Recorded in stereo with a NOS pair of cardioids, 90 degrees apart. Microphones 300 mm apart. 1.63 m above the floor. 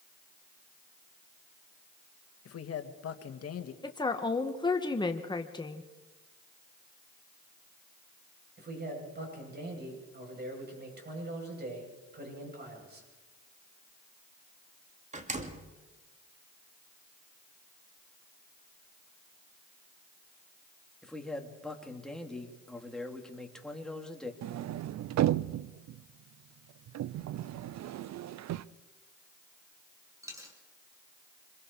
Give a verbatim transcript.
If we had Buck and Dandy... It's our own clergyman, cried Jane. If we had Buck and Dandy over there, we could make twenty dollars a day putting in piles. If we had Buck and Dandy over there, we can make twenty dollars a day.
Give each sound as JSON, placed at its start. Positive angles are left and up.
{"t": 2.5, "sound": "a man speaking", "azimuth_deg": 50, "distance_m": 2.0}
{"t": 3.8, "sound": "a woman speaking", "azimuth_deg": 15, "distance_m": 1.8}
{"t": 8.6, "sound": "a man speaking", "azimuth_deg": -35, "distance_m": 10.0}
{"t": 15.1, "sound": "a door slam", "azimuth_deg": -25, "distance_m": 2.5}
{"t": 21.0, "sound": "a man speaking", "azimuth_deg": 0, "distance_m": 3.0}
{"t": 24.4, "sound": "a sliding door", "azimuth_deg": -65, "distance_m": 0.7}
{"t": 30.2, "sound": "a dropped coin", "azimuth_deg": -10, "distance_m": 4.5}